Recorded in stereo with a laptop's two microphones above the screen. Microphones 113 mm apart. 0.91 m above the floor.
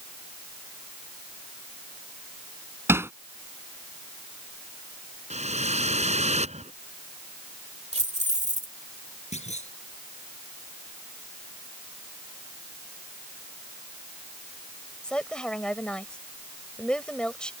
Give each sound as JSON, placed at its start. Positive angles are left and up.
{"t": 2.9, "sound": "hammering", "side_deg": -20}
{"t": 5.3, "sound": "a whoosh", "side_deg": -80}
{"t": 7.9, "sound": "keys jangling", "side_deg": -80}
{"t": 9.3, "sound": "a clunk", "side_deg": 85}
{"t": 15.0, "sound": "a woman speaking", "side_deg": 10}